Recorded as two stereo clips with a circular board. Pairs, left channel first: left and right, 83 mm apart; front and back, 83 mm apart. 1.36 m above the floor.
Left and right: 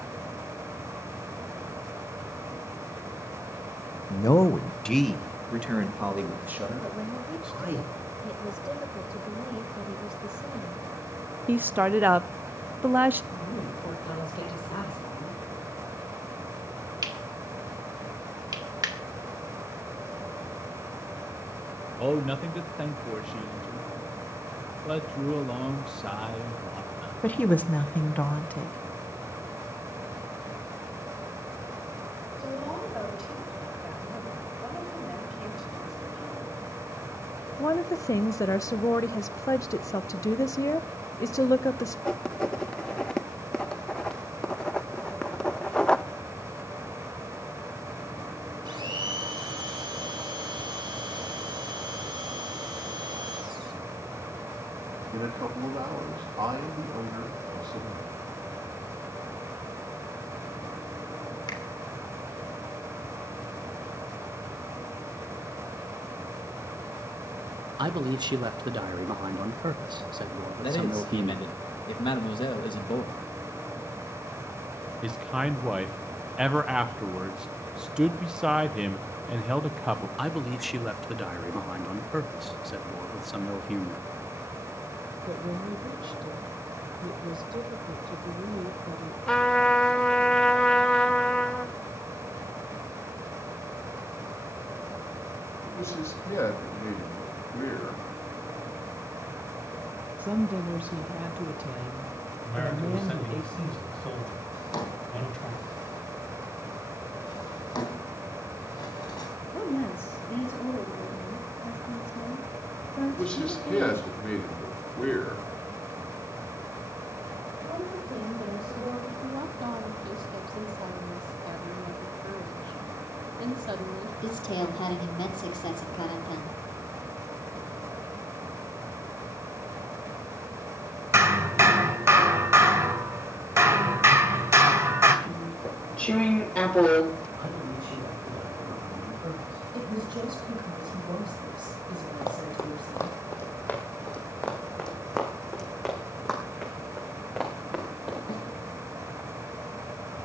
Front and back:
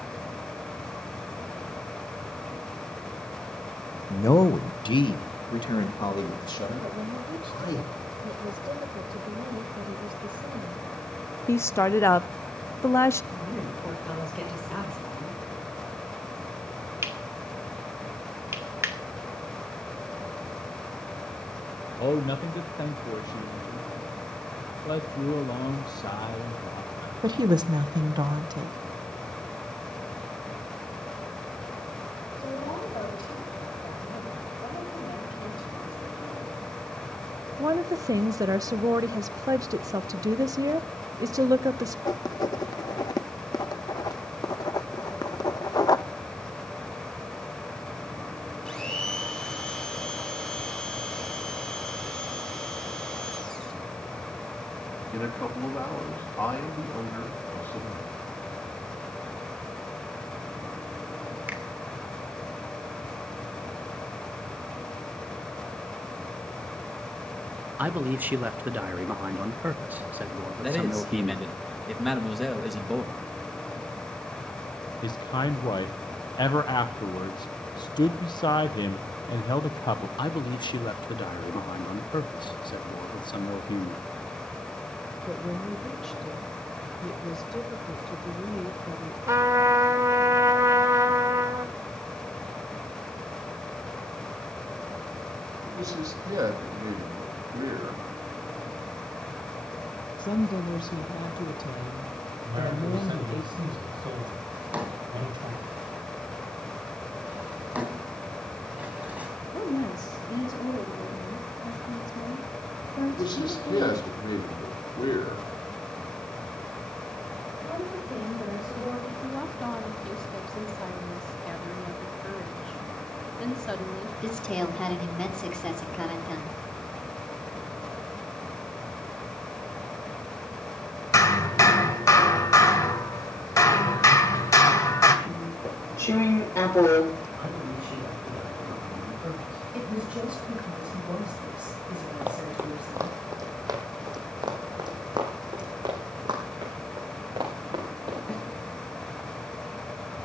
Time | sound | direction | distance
4.1 | a man speaking | 60° left | 0.8 m
6.8 | a woman speaking | 165° right | 1.5 m
11.5 | a woman speaking | 35° right | 0.5 m
13.3 | a woman speaking | 80° left | 6 m
17.0 | cutlery clinking | 125° right | 2.0 m
22.0 | a man speaking | 10° right | 0.8 m
27.2 | a woman speaking | 160° left | 1.1 m
32.4 | a woman speaking | 5° right | 7.5 m
37.6 | a woman speaking | 140° left | 0.8 m
42.0 | writing | 15° left | 0.7 m
48.6 | a blender | 80° right | 4 m
55.1 | a man speaking | 65° right | 2.5 m
61.5 | a finger snap | 110° left | 3 m
67.8 | a man speaking | 110° right | 1.0 m
70.6 | a man speaking | 90° left | 2 m
75.0 | a man speaking | 10° right | 0.9 m
80.2 | a man speaking | straight ahead | 0.9 m
85.3 | a woman speaking | 85° right | 1.3 m
89.3 | a trumpet | 165° left | 1.2 m
95.6 | a man speaking | 145° left | 2.5 m
100.2 | a woman speaking | 20° right | 1.4 m
102.4 | a man speaking | 170° left | 7 m
104.5 | a drawer | 110° left | 3 m
109.5 | a woman speaking | 35° left | 2.5 m
113.1 | a man speaking | 15° left | 3.5 m
117.6 | a woman speaking | 95° right | 6 m
119.2 | a woman speaking | 80° right | 2.5 m
124.2 | a woman speaking | 80° left | 3.5 m
131.1 | hammering | 40° right | 2 m
135.2 | chewing | 25° left | 1.0 m
137.4 | a man speaking | 115° right | 7.5 m
139.7 | a woman speaking | 105° right | 9 m
142.2 | running footsteps | 115° left | 2.5 m
148.3 | a snare drum | 80° left | 6.5 m